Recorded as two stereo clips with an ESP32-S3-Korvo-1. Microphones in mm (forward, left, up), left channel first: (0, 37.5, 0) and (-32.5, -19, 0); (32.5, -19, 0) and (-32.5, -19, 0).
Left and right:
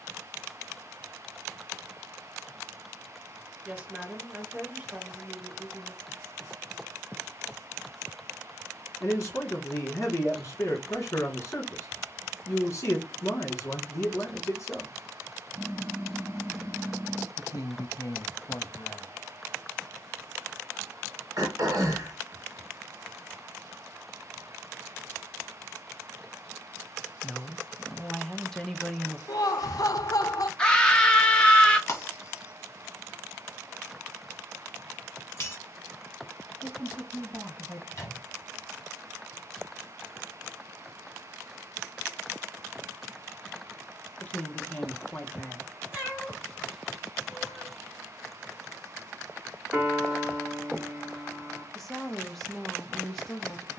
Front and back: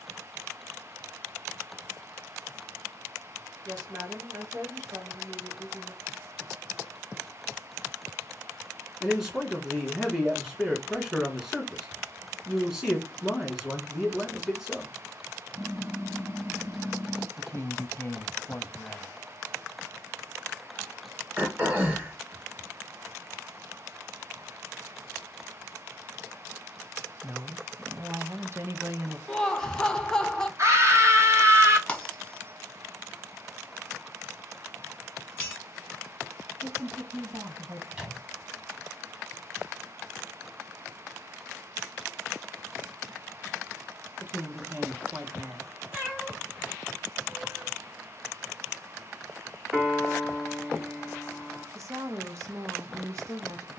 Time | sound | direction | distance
3.6 | a woman speaking | 170° left | 1.2 m
9.0 | a man speaking | 100° left | 1.4 m
15.6 | typing on a keyboard | 75° right | 1.0 m
17.4 | a woman speaking | 50° left | 0.7 m
21.4 | throat clearing | 120° right | 1.1 m
27.2 | a woman speaking | 140° left | 0.5 m
29.3 | laughter | 80° left | 0.5 m
30.6 | a scream | 135° left | 1.0 m
31.9 | breaking glass | 70° left | 1.1 m
36.6 | a woman speaking | 160° left | 1.7 m
37.9 | a microwave | 105° left | 1.4 m
44.2 | a woman speaking | 130° left | 0.8 m
45.9 | a cat meowing | 150° right | 1.5 m
49.7 | a piano | 140° right | 1.2 m
51.8 | a woman speaking | 145° left | 0.6 m